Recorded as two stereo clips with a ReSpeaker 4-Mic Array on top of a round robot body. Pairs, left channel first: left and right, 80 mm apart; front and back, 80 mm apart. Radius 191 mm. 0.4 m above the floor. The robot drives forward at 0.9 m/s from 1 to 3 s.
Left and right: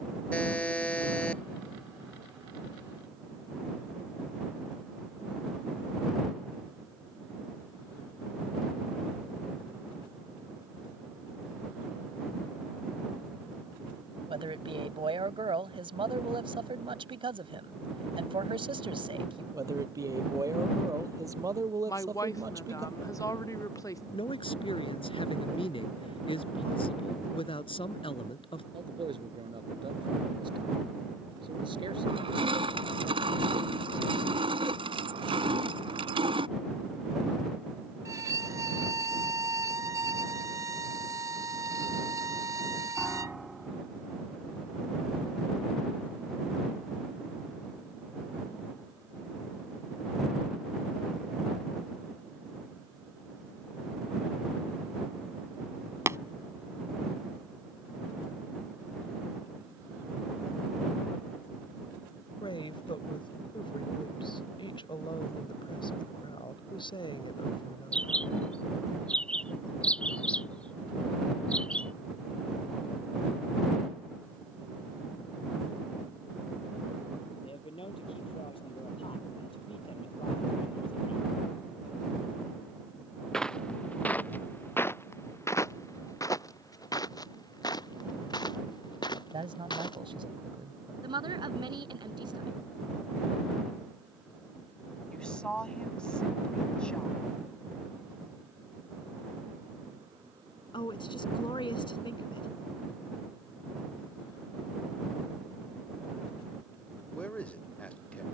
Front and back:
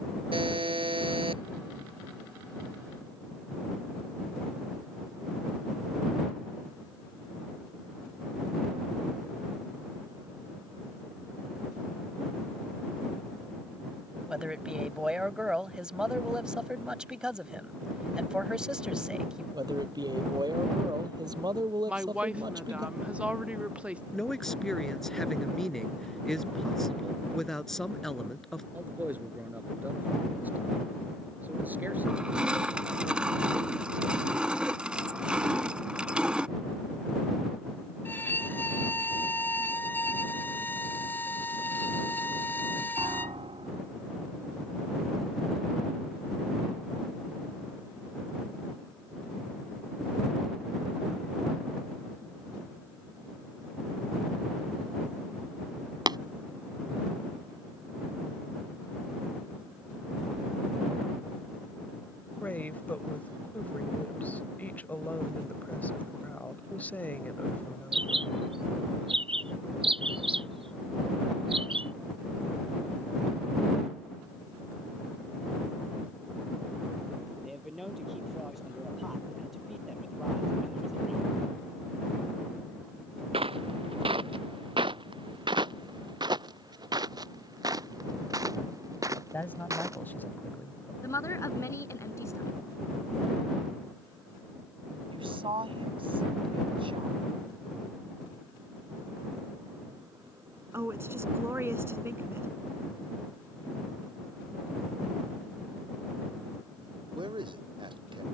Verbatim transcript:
Whether it be a boy or girl, his mother will have suffered much because of him, and for her sister's sake. Whether it be a boy or girl, his mother will have My suffered wife, much because... My wife, madame, has already replaced... No experience having a meaning is possible without some element of... All the boys were grown up with them. So it's scarcity. Brave, but with quivering lips, each alone in the press of the crowd, who sang it over and They have been known to keep frogs under a pot and to feed them with live That is not Michael, she said quickly. The mother of many an empty stomach. You saw him sit in the shop. Oh, it's just glorious to think of it. Where is it? asked Ken.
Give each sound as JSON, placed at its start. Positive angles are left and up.
{"t": 0.3, "sound": "a buzzer", "azimuth_deg": 165}
{"t": 14.3, "sound": "a man speaking", "azimuth_deg": -100}
{"t": 19.5, "sound": "a man speaking", "azimuth_deg": -140}
{"t": 21.9, "sound": "a woman speaking", "azimuth_deg": 110}
{"t": 24.1, "sound": "a man speaking", "azimuth_deg": 85}
{"t": 28.7, "sound": "a man speaking", "azimuth_deg": -110}
{"t": 32.1, "sound": "crushing", "azimuth_deg": -100}
{"t": 38.0, "sound": "a violin", "azimuth_deg": -60}
{"t": 43.0, "sound": "a piano", "azimuth_deg": 180}
{"t": 56.1, "sound": "tapping", "azimuth_deg": -145}
{"t": 62.4, "sound": "a woman speaking", "azimuth_deg": 70}
{"t": 67.9, "sound": "a bird", "azimuth_deg": 170}
{"t": 77.4, "sound": "a man speaking", "azimuth_deg": 90}
{"t": 83.3, "sound": "footsteps", "azimuth_deg": 175}
{"t": 89.3, "sound": "a man speaking", "azimuth_deg": -70}
{"t": 91.0, "sound": "a woman speaking", "azimuth_deg": -60}
{"t": 95.1, "sound": "a woman speaking", "azimuth_deg": 170}
{"t": 100.7, "sound": "a woman speaking", "azimuth_deg": 115}
{"t": 107.1, "sound": "a man speaking", "azimuth_deg": 165}